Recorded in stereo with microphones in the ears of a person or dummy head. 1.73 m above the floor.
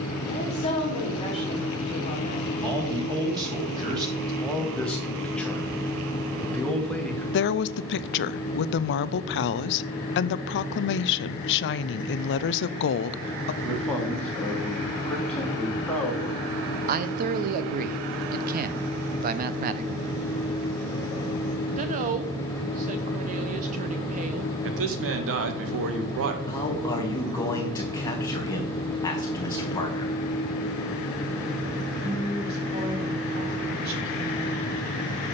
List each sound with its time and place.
0.3 s a woman speaking: 30° left (ahead or behind), 3 m
2.6 s a man speaking: 20° right (ahead or behind), 3 m
4.4 s a man speaking: 5° left (ahead or behind), 1.8 m
7.3 s a woman speaking: 60° left (ahead or behind), 0.6 m
13.6 s a man speaking: 5° left (ahead or behind), 2.5 m
16.9 s a man speaking: 45° right (ahead or behind), 0.9 m
21.8 s a woman speaking: 35° right (ahead or behind), 0.9 m
24.6 s a man speaking: 70° right (ahead or behind), 1.9 m
26.5 s a man speaking: 15° left (ahead or behind), 2.5 m
32.0 s a woman speaking: 50° right (ahead or behind), 5.5 m